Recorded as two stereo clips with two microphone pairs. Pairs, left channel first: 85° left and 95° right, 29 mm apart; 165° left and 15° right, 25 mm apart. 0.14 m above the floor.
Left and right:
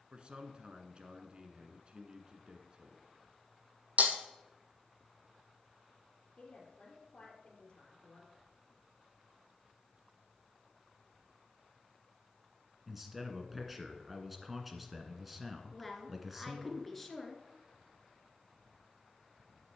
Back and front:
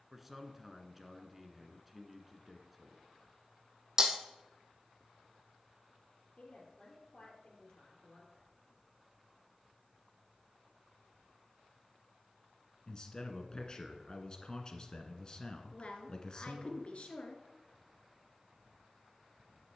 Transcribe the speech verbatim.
For some time, John Dean had continued to dictate. He had plenty of quiet thinking time, for one thing. Instead of a picture, I was conscious then of a sound. Well, like a simple... I couldn't be sure.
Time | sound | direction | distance
0.1 | a man speaking | 95° right | 1.3 m
4.0 | breaking glass | 75° right | 1.4 m
6.4 | a woman speaking | 130° left | 2.5 m
12.9 | a man speaking | 175° right | 1.5 m
15.7 | a woman speaking | 165° left | 1.8 m